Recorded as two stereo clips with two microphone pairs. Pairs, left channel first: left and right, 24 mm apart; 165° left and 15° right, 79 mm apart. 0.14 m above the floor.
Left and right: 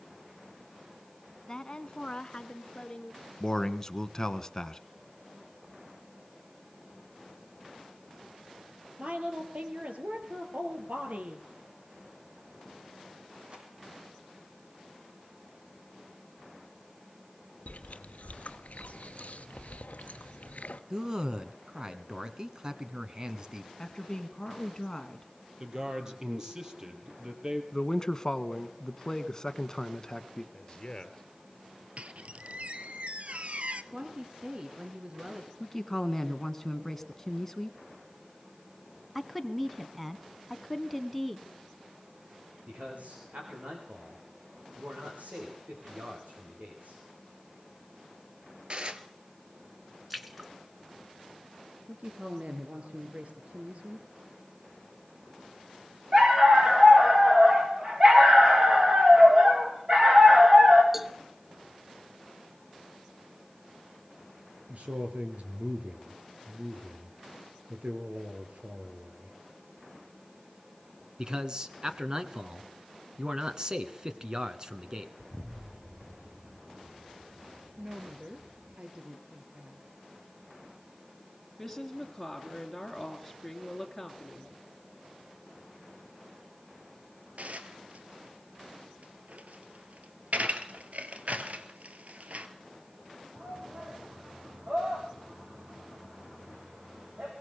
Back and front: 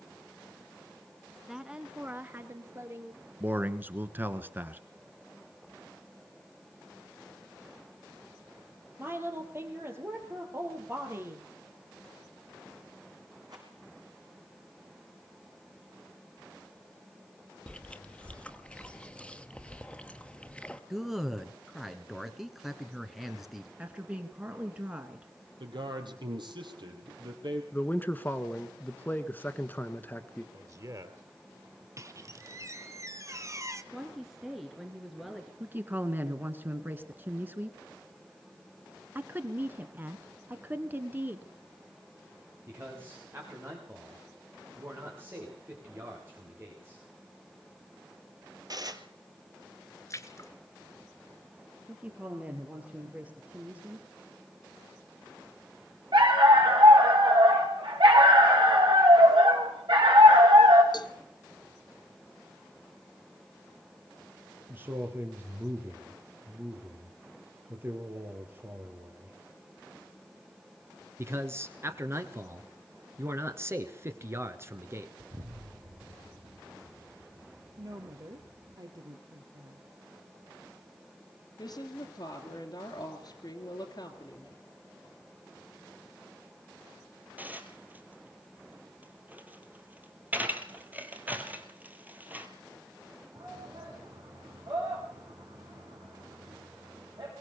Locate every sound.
1.5 s a woman speaking: 65° left, 1.2 m; by 3.2 s 35° left, 2 m
3.4 s a man speaking: 30° left, 1.2 m
9.0 s a woman speaking: 75° right, 4 m
13.5 s a rattle: 55° right, 6.5 m
17.7 s chewing: 90° left, 1.0 m
20.9 s a man speaking: 100° right, 1.5 m
23.8 s a woman speaking: 40° left, 1.6 m
25.6 s a man speaking: 30° right, 3.5 m
27.7 s a man speaking: 130° left, 1.2 m
30.5 s a man speaking: 25° left, 2.5 m
32.0 s a squeak: 65° right, 1.3 m
33.9 s a woman speaking: 105° right, 2 m
35.6 s a man speaking: 15° left, 1.6 m
39.1 s a woman speaking: 15° right, 1.2 m
42.7 s a man speaking: 80° right, 9.5 m
48.7 s dishes clattering: 45° right, 1.7 m
50.1 s a splash: 170° right, 1.4 m
51.9 s a man speaking: 90° right, 3 m
56.1 s a dog barking: 40° right, 6 m
60.9 s a cowbell: 170° right, 0.9 m
64.7 s a man speaking: 80° right, 3.5 m
71.2 s a man speaking: 55° right, 1.5 m
75.2 s an explosion: 55° right, 1.2 m
77.8 s a woman speaking: 55° right, 2.5 m
81.6 s a woman speaking: 175° left, 2.5 m
87.4 s dishes clattering: 85° right, 1.9 m
93.3 s a shout: 65° right, 7.5 m